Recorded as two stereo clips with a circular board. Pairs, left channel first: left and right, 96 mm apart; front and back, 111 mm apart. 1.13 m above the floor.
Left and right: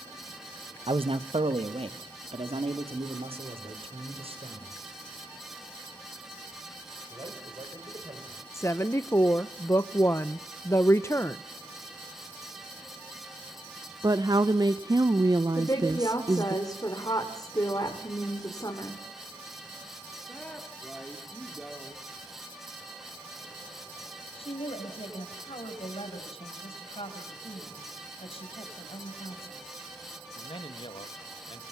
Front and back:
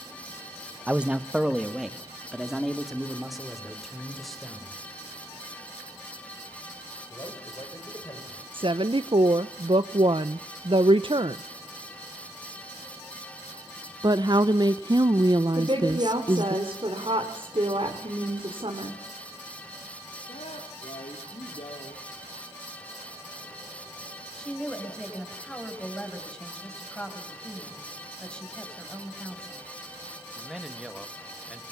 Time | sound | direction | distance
0.9 | a man speaking | 105° right | 0.9 m
7.1 | a man speaking | 55° right | 6.5 m
8.5 | a woman speaking | 150° left | 0.6 m
14.0 | a woman speaking | 135° right | 0.7 m
15.6 | a woman speaking | 140° left | 3 m
20.3 | a woman speaking | 10° left | 3 m
24.4 | a woman speaking | 85° left | 6 m
30.4 | a man speaking | 95° left | 2 m